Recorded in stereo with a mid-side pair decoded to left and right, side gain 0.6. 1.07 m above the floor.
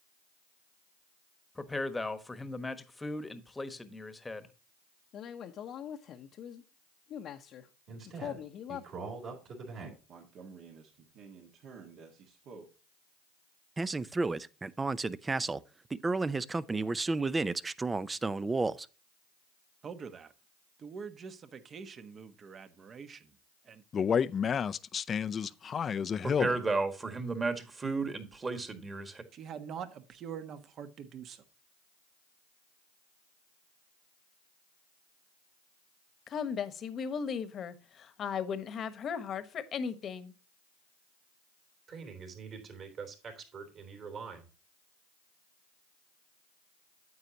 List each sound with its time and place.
1.6 s a man speaking: 10° left, 1.2 m
5.1 s a man speaking: 55° left, 0.9 m
7.9 s a man speaking: 55° right, 3.5 m
10.1 s a man speaking: 60° right, 1.8 m
13.8 s a man speaking: 20° right, 0.5 m
19.8 s a man speaking: 40° right, 1.1 m
23.9 s a man speaking: 35° left, 0.5 m
26.2 s a man speaking: 25° right, 1.8 m
29.3 s a man speaking: 50° right, 1.3 m
36.3 s a woman speaking: 45° left, 1.2 m
41.9 s a man speaking: 45° right, 3 m